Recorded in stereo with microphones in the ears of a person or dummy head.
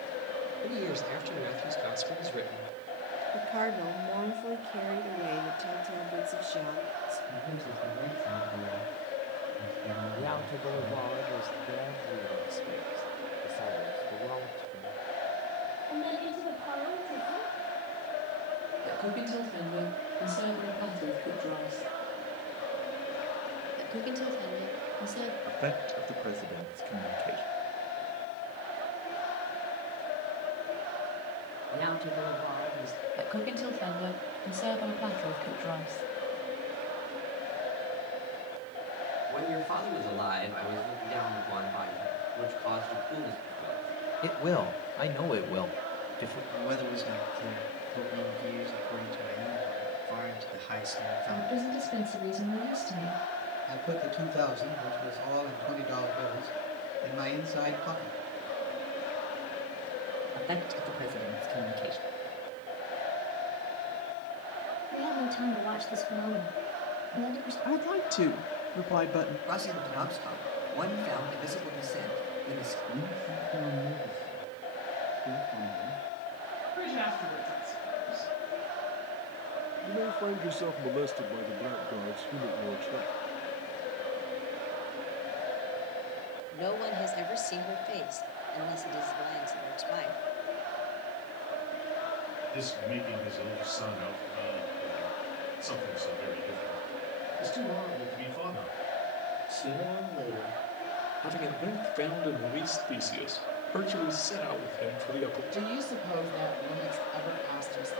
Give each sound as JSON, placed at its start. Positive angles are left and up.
{"t": 0.6, "sound": "a man speaking", "side_deg": -45, "distance_m": 2.0}
{"t": 3.3, "sound": "a woman speaking", "side_deg": -40, "distance_m": 1.1}
{"t": 7.3, "sound": "a man speaking", "side_deg": -30, "distance_m": 6.5}
{"t": 10.2, "sound": "a woman speaking", "side_deg": 30, "distance_m": 0.7}
{"t": 15.9, "sound": "a woman speaking", "side_deg": -30, "distance_m": 2.0}
{"t": 18.8, "sound": "a woman speaking", "side_deg": -60, "distance_m": 2.5}
{"t": 23.8, "sound": "a woman speaking", "side_deg": -50, "distance_m": 2.0}
{"t": 25.5, "sound": "a man speaking", "side_deg": -55, "distance_m": 1.0}
{"t": 31.7, "sound": "a woman speaking", "side_deg": -60, "distance_m": 4.5}
{"t": 33.2, "sound": "a woman speaking", "side_deg": -10, "distance_m": 1.7}
{"t": 39.3, "sound": "a man speaking", "side_deg": -65, "distance_m": 5.5}
{"t": 44.2, "sound": "a man speaking", "side_deg": 20, "distance_m": 0.9}
{"t": 46.5, "sound": "a man speaking", "side_deg": -55, "distance_m": 5.0}
{"t": 51.3, "sound": "a woman speaking", "side_deg": -30, "distance_m": 5.5}
{"t": 53.7, "sound": "a man speaking", "side_deg": -70, "distance_m": 5.0}
{"t": 60.4, "sound": "a man speaking", "side_deg": -25, "distance_m": 3.0}
{"t": 64.9, "sound": "a woman speaking", "side_deg": -85, "distance_m": 9.0}
{"t": 67.7, "sound": "a woman speaking", "side_deg": 85, "distance_m": 0.7}
{"t": 69.5, "sound": "a man speaking", "side_deg": -20, "distance_m": 4.0}
{"t": 72.9, "sound": "a man speaking", "side_deg": -35, "distance_m": 1.3}
{"t": 76.8, "sound": "a woman speaking", "side_deg": -80, "distance_m": 9.5}
{"t": 79.8, "sound": "a man speaking", "side_deg": -40, "distance_m": 0.5}
{"t": 86.5, "sound": "a woman speaking", "side_deg": 45, "distance_m": 1.6}
{"t": 92.5, "sound": "a man speaking", "side_deg": -70, "distance_m": 6.0}
{"t": 99.5, "sound": "a man speaking", "side_deg": -55, "distance_m": 9.5}
{"t": 101.2, "sound": "a man speaking", "side_deg": 15, "distance_m": 2.0}
{"t": 105.5, "sound": "a woman speaking", "side_deg": -55, "distance_m": 4.5}